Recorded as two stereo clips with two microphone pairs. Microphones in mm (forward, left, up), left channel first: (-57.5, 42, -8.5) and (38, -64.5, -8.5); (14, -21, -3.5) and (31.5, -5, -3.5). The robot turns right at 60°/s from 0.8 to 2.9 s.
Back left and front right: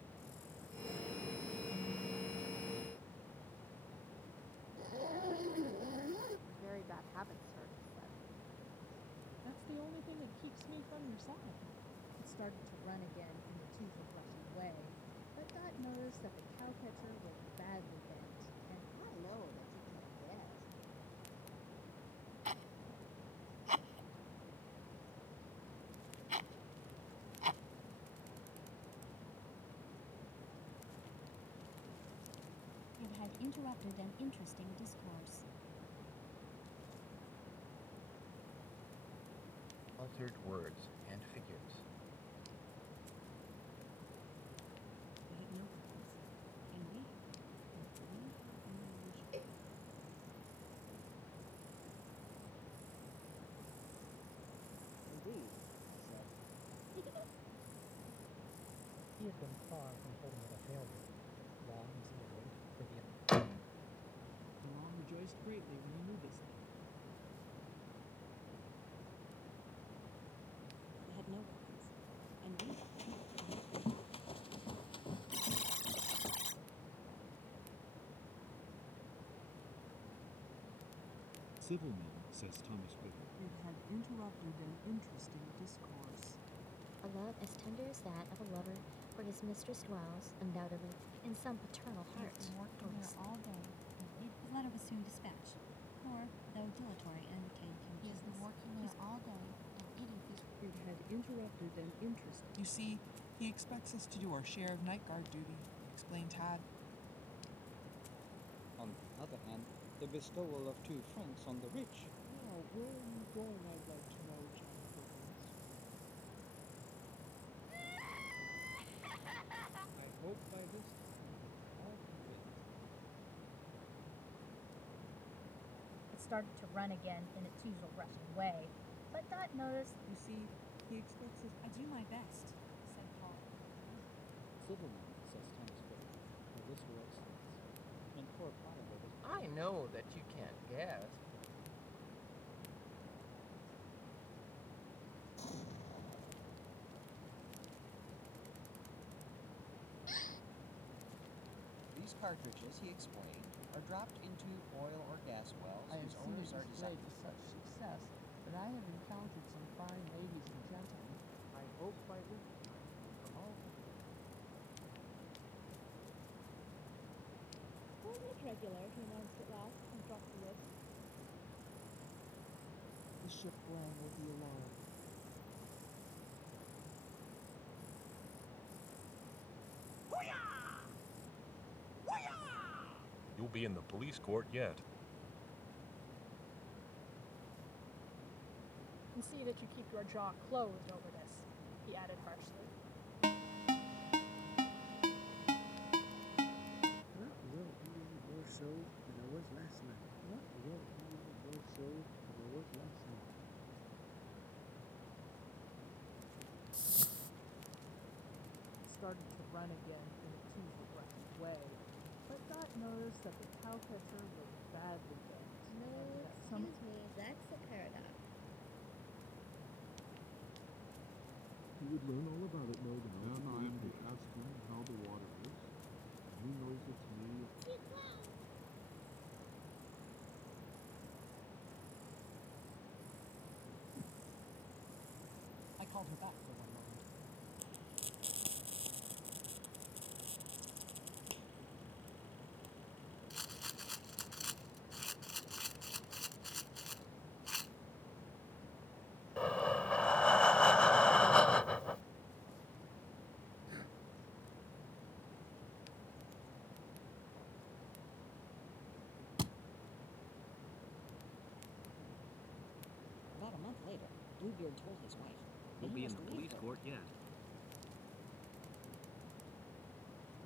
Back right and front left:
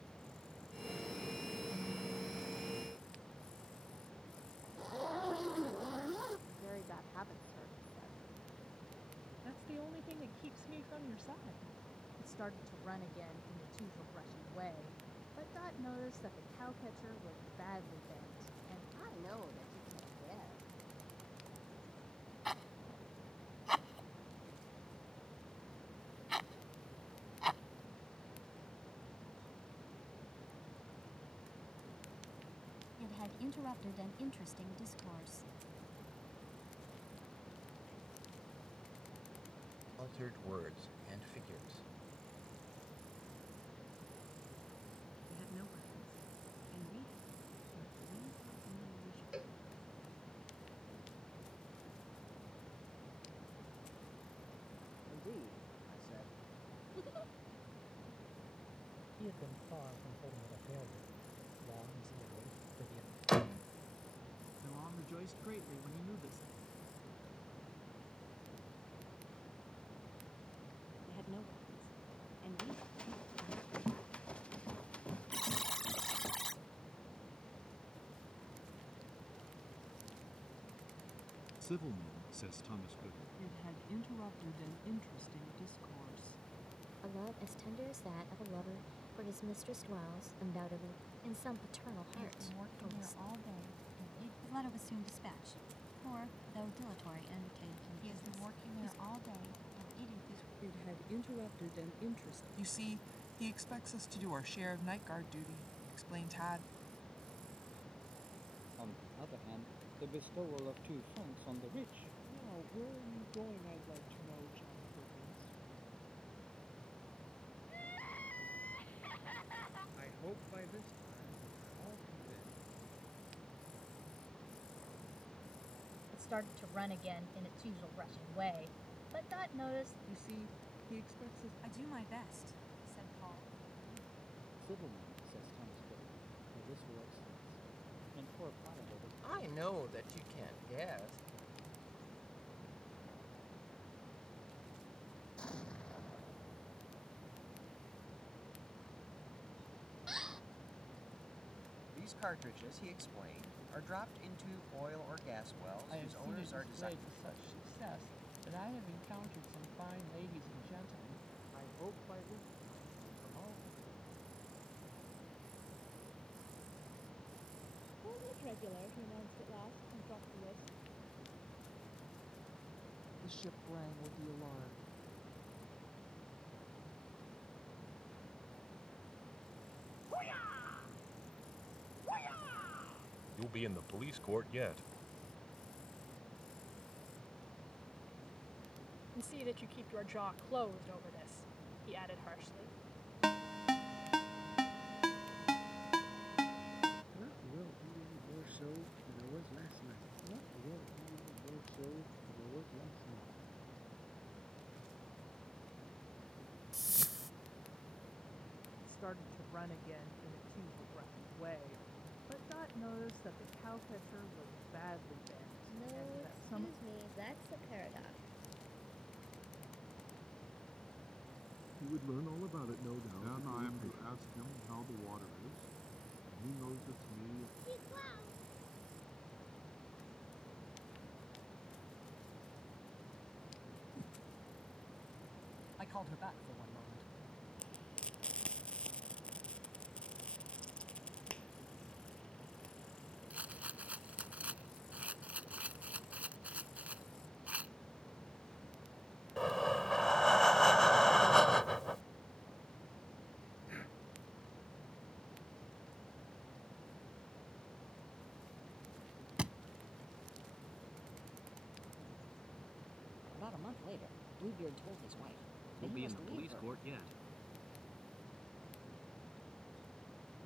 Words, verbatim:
Very bad habits, sir. That's the only thing that keeps me from your side. It started to run again in the too-for-fleshy way, but Dot noticed that the cowcatcher was badly bent, and I know that you can bet. It had interrupted an interesting discourse. Altered words and figures. I have no questions. Indeed, I said. He had been far from holding it a failure. Long as he had waited for the end. Long rejoiced greatly when he knew this. No weapons. And we Civil Moon, says Thomas Ritter. It had interrupted an interesting discourse. A love as tender as that of a lover for his mistress dwells, undoubtedly, in some paternal heart. He had been working here all day, and his letter was soon dispatched. For, though dilatory and retained he has been working there all day. It had interrupted an interest. You see, he expects us to do our share of night guard duty, explained Tad. On the other hand, the bestowal of two francs on the rich. Now, where are you going, I'd like to know, John Perkins? I hope by this time it's all clear. It started to run again in its usual rushing way. But Dot noticed, you see, he expects it. I do my best, said Paul. Civil Moon, says Thomas Ritter, for this the right sense. And poor Potter, I know that you can't guess. These cartridges, he explained, are dropped into oil or gas wells whose owners are designed for such success. But I have encountered some fine ladies and gentlemen. I hope by this time for all of you. Won't look regular, he announced at last, and dropped the lid. The ship rang with the alarm. Hoo-yah! Hoo-yah! You'll be in the police court yet. And see that you keep your jaw closed over this, he added harshly. What will be more so than I was last night? What will be more so than I was last night? It started to run again in a too-aggressive way, but Dot noticed that the cowcatcher was badly bent. No, excuse some... me, that's a paradox. He would learn all about it, no doubt. And I am to ask him how the water is. And he knows it's me. I called her back for one moment. About a month later, Bluebeard told his wife, "You'll be in the police court yet."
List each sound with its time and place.
4.8 s a zipper: 40° right
6.5 s a woman speaking: 130° right
9.4 s a woman speaking: 5° left
12.2 s a woman speaking: 155° left
18.9 s a woman speaking: 95° left
22.4 s a zipper: 35° right
33.0 s a woman speaking: 150° left
40.0 s a man speaking: 70° left
45.3 s a woman speaking: 90° right
49.3 s a cowbell: 15° right
55.1 s a man speaking: 170° left
57.0 s a giggle: 85° right
59.2 s a man speaking: 155° right
63.3 s a door slam: 155° right
64.6 s a man speaking: 45° right
71.1 s a woman speaking: 100° right
72.6 s running footsteps: 170° left; by 76.3 s 170° right
75.3 s a buzzer: 150° left
81.6 s a man speaking: 70° right
83.4 s a woman speaking: 115° right
87.0 s a woman speaking: 25° left
92.2 s a woman speaking: 60° left
94.4 s a woman speaking: 140° left
98.0 s a woman speaking: 100° right
100.6 s a woman speaking: 50° right
102.6 s a woman speaking: 140° left
108.8 s a man speaking: 45° left
112.3 s a woman speaking: 175° right
117.7 s crying: 130° right
120.0 s a man speaking: 95° right
126.1 s a woman speaking: 15° left
130.1 s a woman speaking: 15° right
131.6 s a woman speaking: 140° left
134.6 s a man speaking: 85° left
139.2 s a woman speaking: 115° right
145.4 s an explosion: 175° left
150.1 s a bird: 115° left
151.9 s a man speaking: 20° right
155.9 s a woman speaking: 10° left
161.5 s a man speaking: 155° right
168.0 s a woman speaking: 150° right
173.2 s a woman speaking: 165° left
180.1 s a shout: 135° right
183.4 s a man speaking: 130° right
189.2 s a woman speaking: 65° right
193.2 s a ringtone: 35° right
197.1 s a man speaking: 20° left
200.2 s a man speaking: 160° right
206.7 s a whoosh: 40° right
208.8 s a woman speaking: 170° right
215.7 s a woman speaking: 120° left
221.8 s a man speaking: 120° left
223.2 s a man speaking: 25° right
227.6 s a child speaking: 90° right
233.9 s a whoosh: 125° right
235.8 s a man speaking: 65° right
237.6 s frying: 95° right
243.3 s a rattle: 45° left
249.4 s breathing: 165° right
253.7 s breathing: 105° right
259.4 s a thud: 5° left
263.4 s a man speaking: 90° left
265.8 s a man speaking: 55° left